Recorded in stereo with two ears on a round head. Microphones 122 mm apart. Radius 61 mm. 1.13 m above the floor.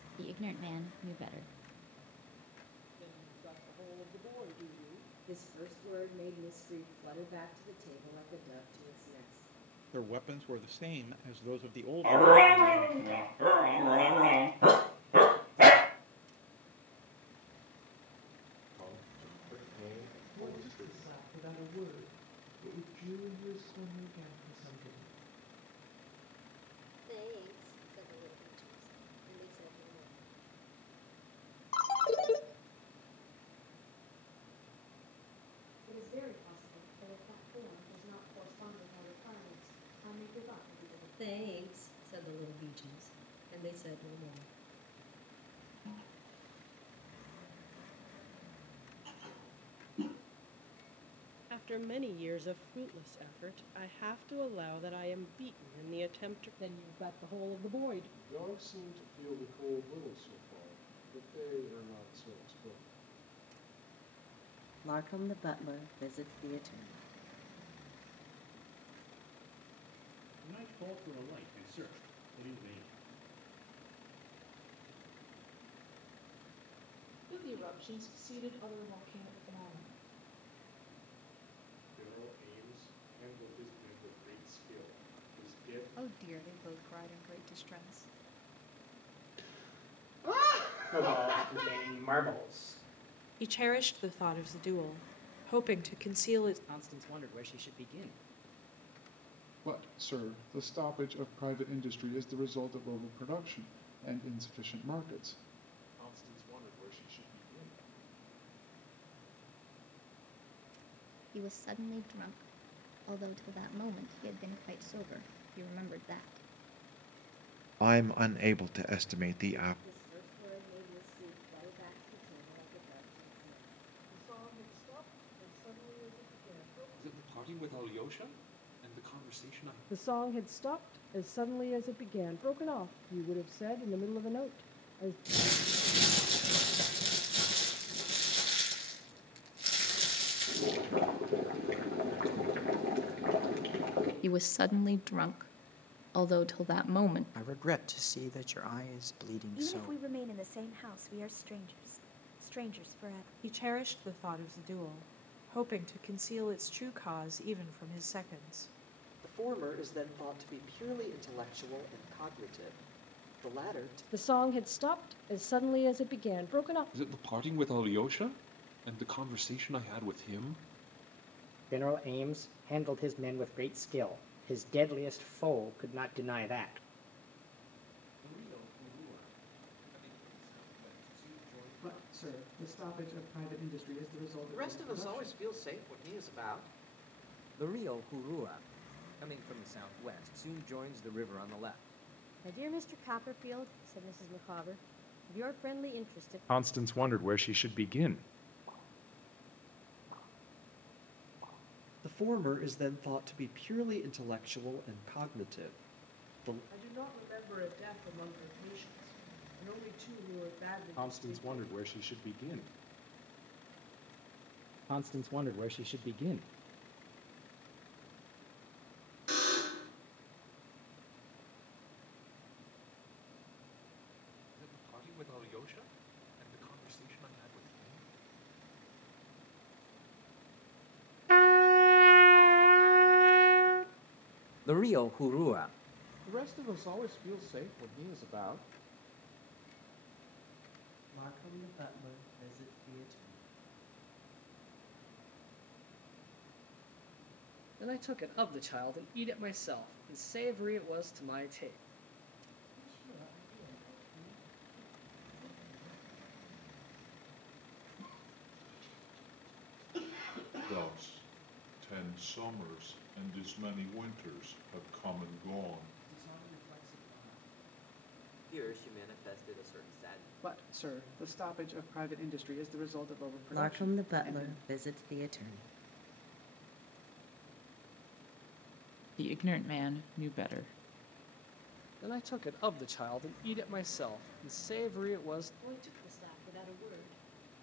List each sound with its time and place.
0.2 s a woman speaking: 45° right (ahead or behind), 0.7 m
3.0 s a woman speaking: 50° right (ahead or behind), 4 m
5.3 s a woman speaking: 80° right, 3.5 m
9.9 s a man speaking: 50° right (ahead or behind), 0.7 m
12.0 s a dog barking: 65° right (ahead or behind), 4 m
18.7 s a man speaking: 35° right (ahead or behind), 7.5 m
20.4 s a woman speaking: 80° right, 5 m
27.1 s a woman speaking: 35° right (ahead or behind), 4.5 m
31.7 s a ringtone: 40° left (ahead or behind), 1.0 m
35.9 s a woman speaking: 70° right (ahead or behind), 6.5 m
41.2 s a woman speaking: 45° right (ahead or behind), 6 m
45.9 s a toilet flushing: 45° right (ahead or behind), 4 m
51.5 s a woman speaking: 50° right (ahead or behind), 0.6 m
56.6 s a woman speaking: 55° right (ahead or behind), 1.0 m
58.2 s a man speaking: 40° right (ahead or behind), 6 m
64.8 s a woman speaking: 60° left (ahead or behind), 1.0 m
70.4 s a man speaking: 60° right (ahead or behind), 3 m
77.3 s a woman speaking: 35° right (ahead or behind), 5.5 m
82.0 s a man speaking: 75° right (ahead or behind), 9.5 m
86.0 s a woman speaking: centre (ahead or behind), 1.7 m
89.4 s laughter: 15° right (ahead or behind), 3.5 m
90.9 s a man speaking: 20° right (ahead or behind), 5 m
93.4 s a woman speaking: 65° left (ahead or behind), 1.2 m
96.7 s a man speaking: 65° right (ahead or behind), 1.7 m
99.7 s a man speaking: 35° right (ahead or behind), 2.5 m
106.0 s a man speaking: 40° right (ahead or behind), 5 m
111.3 s a woman speaking: 65° right (ahead or behind), 0.9 m
117.8 s a man speaking: 65° right (ahead or behind), 0.6 m
119.8 s a woman speaking: 80° right, 3 m
124.1 s a woman speaking: 10° right (ahead or behind), 4.5 m
127.0 s a man speaking: 50° right (ahead or behind), 3 m
129.9 s a woman speaking: 15° left (ahead or behind), 0.7 m
135.2 s crumpling: 45° right (ahead or behind), 4.5 m
140.5 s boiling: 80° right, 3.5 m
144.2 s a woman speaking: 75° left (ahead or behind), 0.8 m
147.3 s a man speaking: 25° left (ahead or behind), 0.7 m
149.6 s a woman speaking: 15° right (ahead or behind), 0.9 m
153.4 s a woman speaking: 20° right (ahead or behind), 1.1 m
159.2 s a man speaking: 35° right (ahead or behind), 4 m
164.1 s a woman speaking: 35° left (ahead or behind), 0.8 m
166.9 s a man speaking: 40° right (ahead or behind), 1.2 m
171.7 s a man speaking: 15° right (ahead or behind), 1.0 m
178.2 s a man speaking: 75° right (ahead or behind), 7.5 m
181.8 s a man speaking: 10° right (ahead or behind), 6.5 m
184.5 s a man speaking: 10° right (ahead or behind), 3.5 m
187.6 s a man speaking: 20° right (ahead or behind), 0.9 m
192.4 s a woman speaking: 20° right (ahead or behind), 0.7 m
196.5 s a man speaking: 10° left (ahead or behind), 0.7 m
198.7 s a pop: 70° right (ahead or behind), 3.5 m
202.0 s a man speaking: 60° right (ahead or behind), 1.3 m
206.7 s a woman speaking: 90° right, 4.5 m
211.0 s a man speaking: 35° left (ahead or behind), 1.8 m
214.9 s a man speaking: 45° right (ahead or behind), 0.7 m
219.3 s a buzzer: 70° right (ahead or behind), 5.5 m
224.6 s a man speaking: 10° right (ahead or behind), 3 m
231.3 s a trumpet: 60° right (ahead or behind), 0.6 m
234.7 s a man speaking: 20° left (ahead or behind), 0.7 m
236.3 s a man speaking: 35° right (ahead or behind), 1.0 m
241.1 s a woman speaking: 75° right (ahead or behind), 5.5 m
247.8 s a man speaking: 70° right (ahead or behind), 1.3 m
252.7 s a man speaking: 65° right (ahead or behind), 8.5 m
258.0 s a cough: 55° right (ahead or behind), 8 m
260.7 s a man speaking: 50° right (ahead or behind), 4.5 m
266.0 s a man speaking: 75° right (ahead or behind), 8 m
268.5 s a man speaking: 20° left (ahead or behind), 3 m
270.4 s a man speaking: 15° right (ahead or behind), 2 m
273.5 s a woman speaking: 75° right (ahead or behind), 0.9 m
279.2 s a woman speaking: 50° left (ahead or behind), 0.9 m
282.0 s a man speaking: 30° left (ahead or behind), 0.7 m
285.6 s a woman speaking: 75° right (ahead or behind), 4 m